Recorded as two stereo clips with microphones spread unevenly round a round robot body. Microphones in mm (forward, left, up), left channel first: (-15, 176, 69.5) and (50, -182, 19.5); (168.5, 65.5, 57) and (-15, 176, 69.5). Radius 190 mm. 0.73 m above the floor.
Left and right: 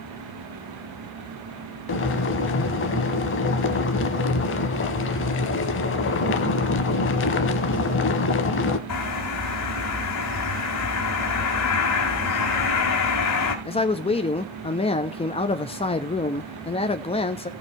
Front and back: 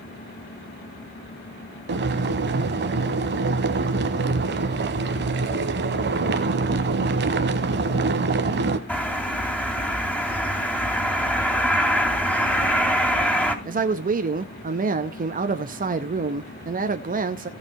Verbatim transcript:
As I was waiting, a man came out of a side room, and at a glance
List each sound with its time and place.
1.9 s boiling: 145° left, 0.8 m
8.9 s a bird: 55° left, 2.5 m
13.7 s a man speaking: straight behind, 0.8 m